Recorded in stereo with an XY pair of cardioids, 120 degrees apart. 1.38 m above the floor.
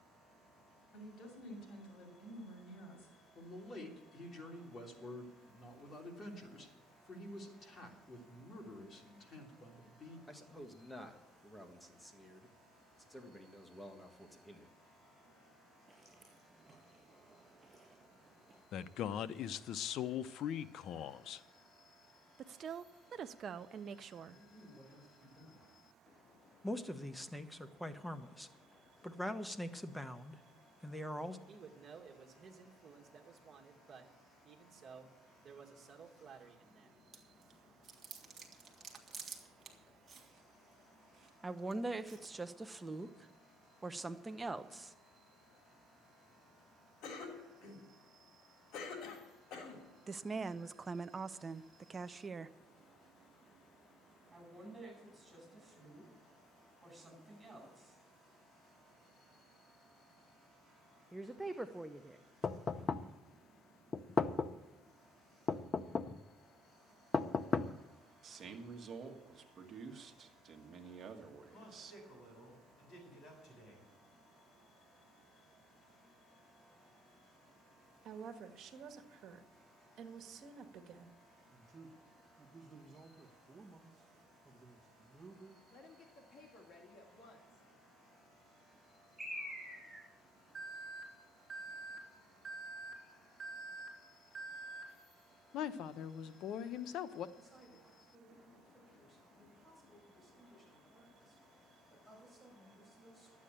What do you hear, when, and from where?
0.9 s a woman speaking: 55° left, 7 m; by 3.1 s 45° left, 6.5 m
3.4 s a man speaking: 35° left, 3 m
10.3 s a man speaking: 5° left, 1.7 m
15.9 s footsteps: 30° right, 6 m
18.7 s a man speaking: 60° left, 0.6 m
22.4 s a woman speaking: 45° right, 0.5 m
24.2 s a man speaking: 15° left, 6.5 m
26.6 s a man speaking: 5° left, 1.0 m
31.5 s a man speaking: 40° right, 2 m
37.1 s chewing: 35° right, 1.8 m
41.4 s a woman speaking: 15° right, 0.9 m
47.0 s a cough: 70° left, 3.5 m
50.1 s a woman speaking: 25° right, 0.6 m
54.3 s a woman speaking: 15° right, 9.5 m
61.1 s a woman speaking: 5° right, 0.7 m
62.4 s knocking: 30° left, 0.6 m
68.2 s a man speaking: 45° right, 1.7 m
71.5 s a man speaking: 40° left, 8 m
78.0 s a woman speaking: 60° right, 1.7 m
81.5 s a man speaking: 20° right, 2.0 m
85.7 s a woman speaking: 50° left, 2.5 m
89.2 s a bird: 10° right, 8 m
90.5 s an alarm: 20° right, 5 m
95.5 s a woman speaking: 70° left, 0.9 m
97.4 s a woman speaking: straight ahead, 9 m